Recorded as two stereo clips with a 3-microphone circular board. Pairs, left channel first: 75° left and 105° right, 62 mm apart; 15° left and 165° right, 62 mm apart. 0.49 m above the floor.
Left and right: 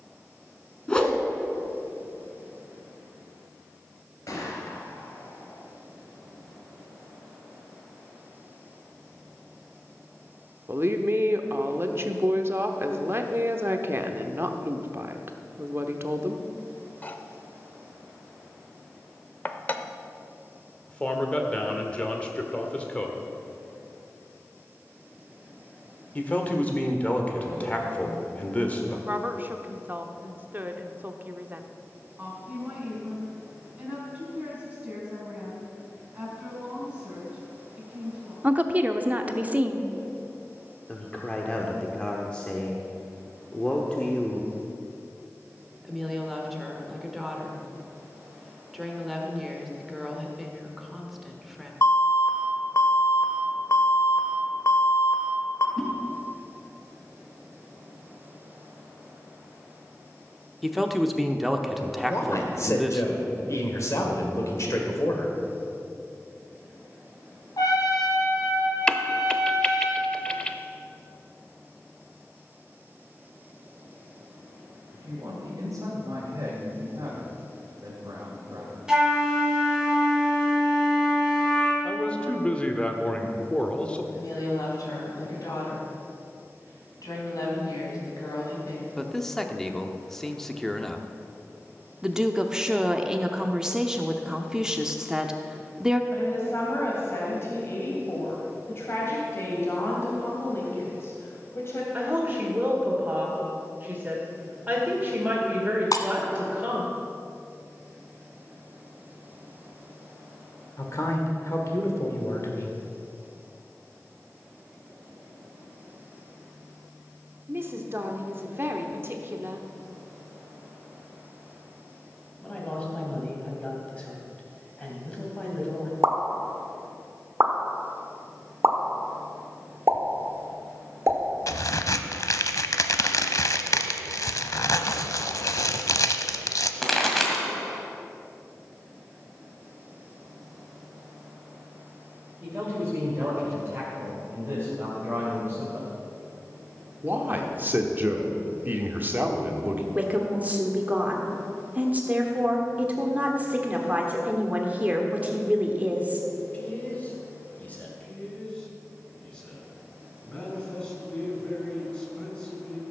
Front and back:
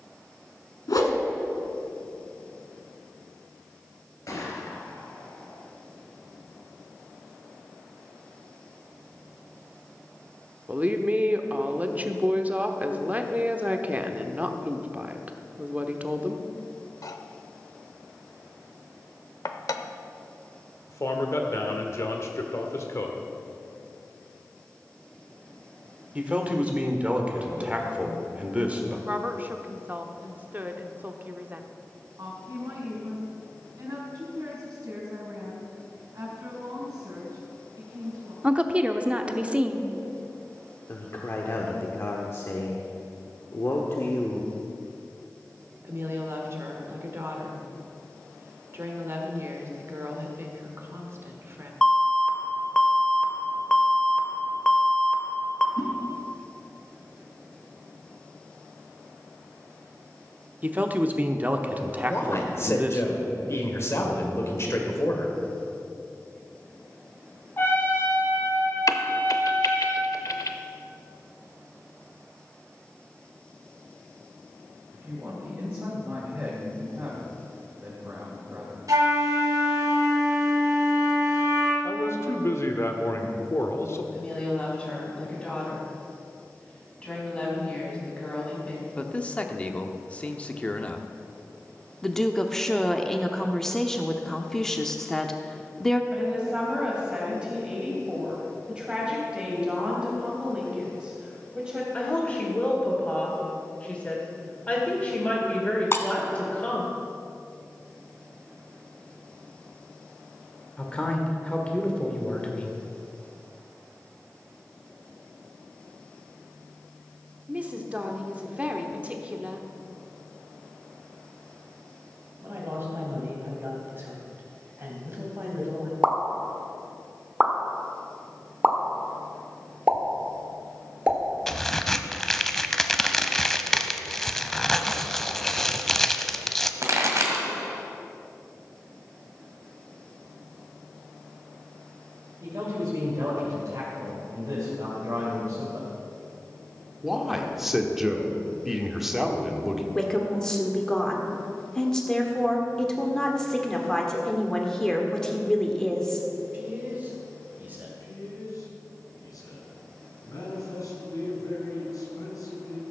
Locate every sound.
0.9 s a whoosh: straight ahead, 1.6 m
4.3 s a gunshot: 45° left, 2.5 m
10.7 s a woman speaking: 115° right, 0.9 m
17.0 s cutlery clinking: 15° left, 0.7 m
20.9 s a man speaking: 10° left, 1.5 m
26.1 s a man speaking: 135° left, 1.5 m
29.1 s a woman speaking: 130° right, 0.8 m
32.2 s a woman speaking: 175° right, 4.5 m
38.4 s a woman speaking: 120° right, 0.7 m
40.9 s a man speaking: 10° left, 1.0 m
45.8 s a woman speaking: 170° left, 1.7 m
51.8 s an alarm: 90° left, 1.6 m
55.8 s a whoosh: 5° right, 2.5 m
60.6 s a man speaking: 170° left, 0.9 m
62.1 s a man speaking: 50° left, 1.9 m
67.6 s a trumpet: 70° left, 2.5 m
68.9 s a crack: straight ahead, 0.6 m
74.9 s a man speaking: 115° right, 2.5 m
78.9 s a flute: 175° left, 2.5 m
81.8 s a man speaking: 10° left, 1.0 m
84.1 s a woman speaking: 85° left, 4 m
89.0 s a man speaking: straight ahead, 0.8 m
92.0 s a woman speaking: 55° right, 0.7 m
96.1 s a woman speaking: 120° left, 2.5 m
101.9 s a woman speaking: 45° right, 1.9 m
105.9 s breaking glass: 60° left, 0.9 m
110.8 s a man speaking: 85° left, 1.9 m
117.5 s a woman speaking: 115° right, 1.1 m
122.4 s a man speaking: 145° left, 3 m
126.0 s a pop: 105° right, 1.1 m
131.5 s a crack: 95° left, 0.6 m
136.8 s a pop: 160° left, 2.0 m
142.4 s a man speaking: 155° right, 2.5 m
147.0 s a man speaking: 85° right, 1.2 m
149.9 s a woman speaking: 60° right, 1.6 m
156.5 s a man speaking: 140° left, 2.5 m
158.0 s a man speaking: 5° left, 5 m